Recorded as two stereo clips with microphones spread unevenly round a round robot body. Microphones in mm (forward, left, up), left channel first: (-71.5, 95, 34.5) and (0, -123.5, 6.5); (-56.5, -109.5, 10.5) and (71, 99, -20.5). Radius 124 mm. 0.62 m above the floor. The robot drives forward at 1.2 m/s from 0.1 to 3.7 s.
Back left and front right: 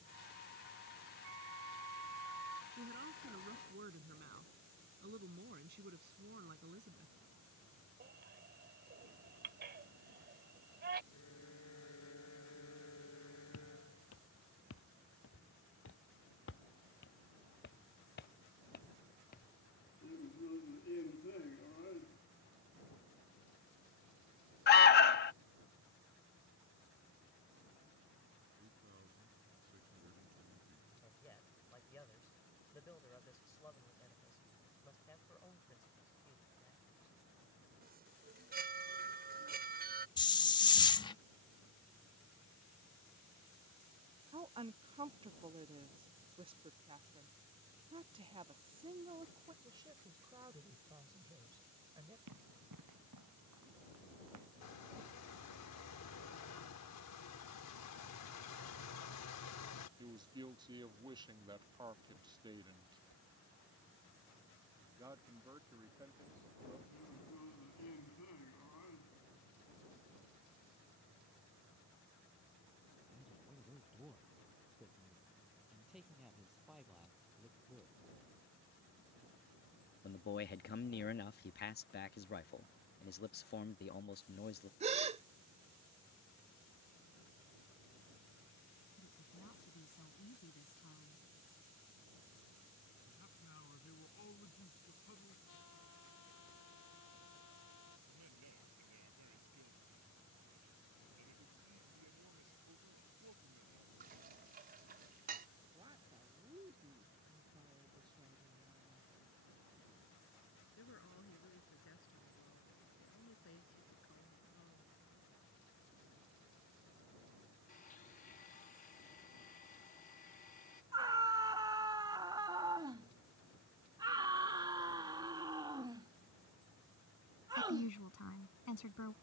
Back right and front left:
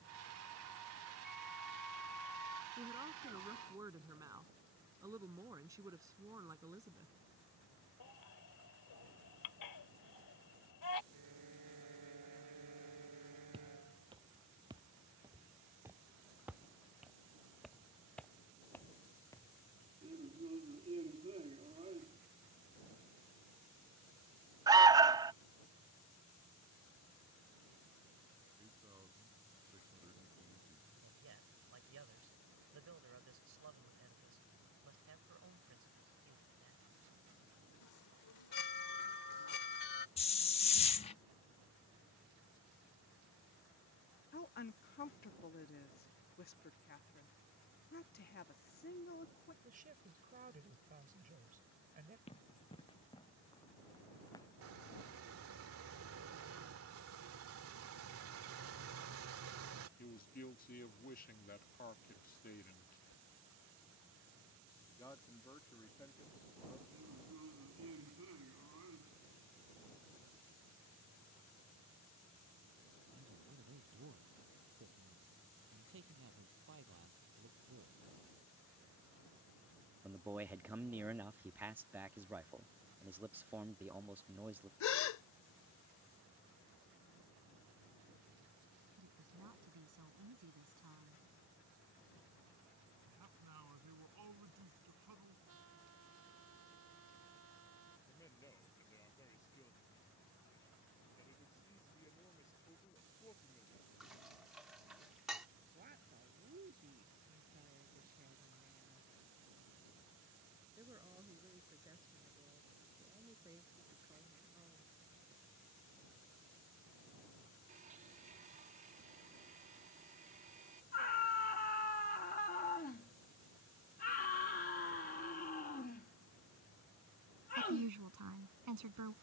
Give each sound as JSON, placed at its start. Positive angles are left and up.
{"t": 1.2, "sound": "a flute", "azimuth_deg": -30}
{"t": 2.7, "sound": "a woman speaking", "azimuth_deg": -15}
{"t": 8.0, "sound": "a baby crying", "azimuth_deg": -120}
{"t": 11.1, "sound": "a violin", "azimuth_deg": 75}
{"t": 13.5, "sound": "footsteps", "azimuth_deg": 130}
{"t": 20.0, "sound": "a man speaking", "azimuth_deg": 100}
{"t": 24.7, "sound": "an alarm", "azimuth_deg": 110}
{"t": 28.6, "sound": "a man speaking", "azimuth_deg": -20}
{"t": 31.0, "sound": "a man speaking", "azimuth_deg": 30}
{"t": 37.8, "sound": "a chime", "azimuth_deg": -115}
{"t": 40.2, "sound": "a hiss", "azimuth_deg": 180}
{"t": 44.3, "sound": "a woman speaking", "azimuth_deg": -100}
{"t": 49.6, "sound": "a woman speaking", "azimuth_deg": 0}
{"t": 52.3, "sound": "running footsteps", "azimuth_deg": -55}
{"t": 54.6, "sound": "a squeak", "azimuth_deg": 85}
{"t": 60.0, "sound": "a man speaking", "azimuth_deg": -100}
{"t": 63.1, "sound": "a whoosh", "azimuth_deg": -80}
{"t": 65.0, "sound": "a man speaking", "azimuth_deg": -45}
{"t": 66.9, "sound": "a man speaking", "azimuth_deg": 95}
{"t": 73.1, "sound": "a man speaking", "azimuth_deg": 15}
{"t": 80.0, "sound": "a man speaking", "azimuth_deg": 125}
{"t": 84.8, "sound": "a gasp", "azimuth_deg": -135}
{"t": 89.0, "sound": "a woman speaking", "azimuth_deg": 70}
{"t": 93.1, "sound": "a man speaking", "azimuth_deg": 60}
{"t": 95.5, "sound": "a trumpet", "azimuth_deg": 100}
{"t": 98.1, "sound": "a man speaking", "azimuth_deg": -45}
{"t": 104.0, "sound": "dishes clattering", "azimuth_deg": -25}
{"t": 105.8, "sound": "a woman speaking", "azimuth_deg": 5}
{"t": 110.8, "sound": "a woman speaking", "azimuth_deg": 135}
{"t": 117.7, "sound": "a blender", "azimuth_deg": 65}
{"t": 120.9, "sound": "a scream", "azimuth_deg": -105}
{"t": 127.6, "sound": "a woman speaking", "azimuth_deg": 75}